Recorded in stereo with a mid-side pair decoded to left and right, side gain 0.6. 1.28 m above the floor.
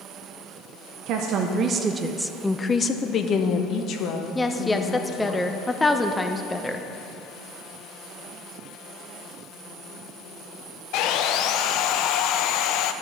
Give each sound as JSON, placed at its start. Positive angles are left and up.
{"t": 1.1, "sound": "a woman speaking", "azimuth_deg": -65, "distance_m": 0.9}
{"t": 4.3, "sound": "a woman speaking", "azimuth_deg": 10, "distance_m": 0.7}
{"t": 10.9, "sound": "sawing", "azimuth_deg": 70, "distance_m": 0.5}